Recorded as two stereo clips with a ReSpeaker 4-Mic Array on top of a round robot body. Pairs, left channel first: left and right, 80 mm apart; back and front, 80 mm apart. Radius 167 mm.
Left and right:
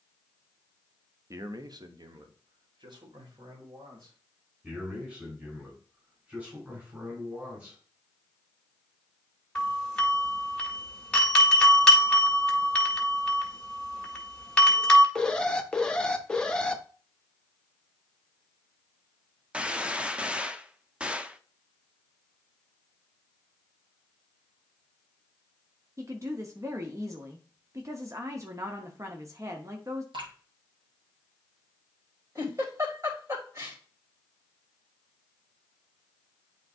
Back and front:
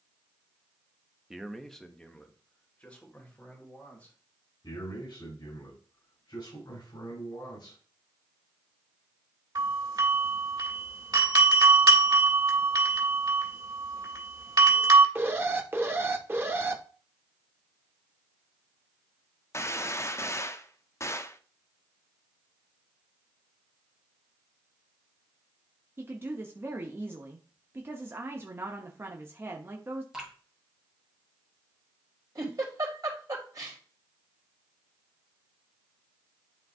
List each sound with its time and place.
1.3 s a man speaking: 80° right, 0.8 m; by 4.2 s 110° right, 3 m
4.6 s a man speaking: 160° right, 4.5 m
9.6 s a doorbell: 15° left, 2.5 m
15.2 s an alarm: 20° left, 1.2 m
19.5 s a gunshot: 155° right, 0.7 m
26.0 s a woman speaking: 50° right, 1.0 m
30.1 s dripping: 80° right, 2 m
32.4 s a giggle: 40° right, 3 m